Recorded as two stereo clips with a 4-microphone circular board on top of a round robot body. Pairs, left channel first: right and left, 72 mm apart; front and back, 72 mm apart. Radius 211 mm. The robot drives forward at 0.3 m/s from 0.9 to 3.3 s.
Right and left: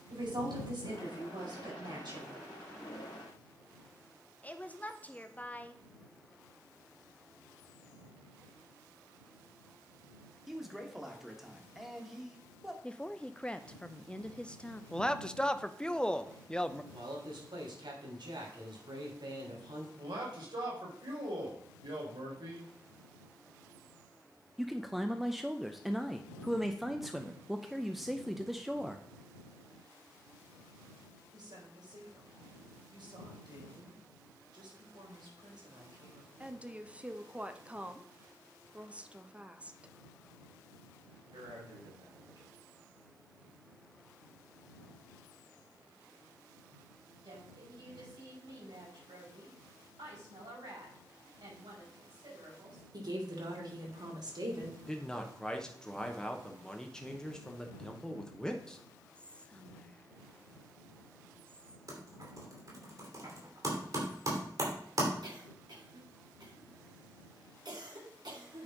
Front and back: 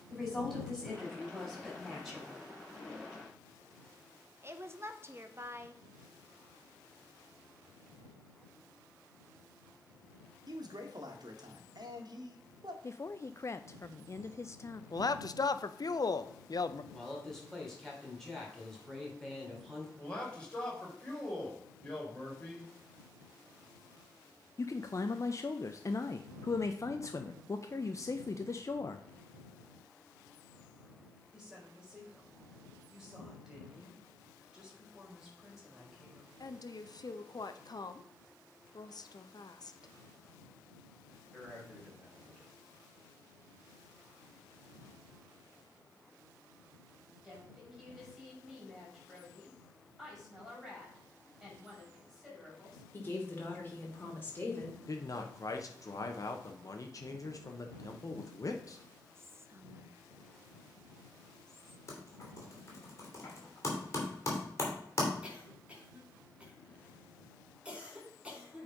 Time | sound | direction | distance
0.1 | a woman speaking | 85° left | 5 m
4.4 | a woman speaking | 150° right | 1.2 m
10.5 | a man speaking | 175° left | 1.9 m
12.8 | a woman speaking | 20° right | 0.6 m
14.9 | a man speaking | 15° right | 0.8 m
16.9 | a man speaking | 85° left | 3 m
20.0 | a man speaking | 80° left | 3.5 m
24.6 | a man speaking | 5° left | 0.8 m
31.3 | a woman speaking | 95° left | 4.5 m
36.4 | a woman speaking | 20° left | 1.0 m
41.3 | a man speaking | 85° left | 4.5 m
47.2 | a woman speaking | 95° left | 5.5 m
52.9 | a woman speaking | 65° left | 2.5 m
54.9 | a man speaking | 15° right | 1.2 m
59.1 | whispering | 155° right | 1.1 m
61.9 | typing on a keyboard | 50° left | 3 m
65.2 | a cough | 105° left | 4.5 m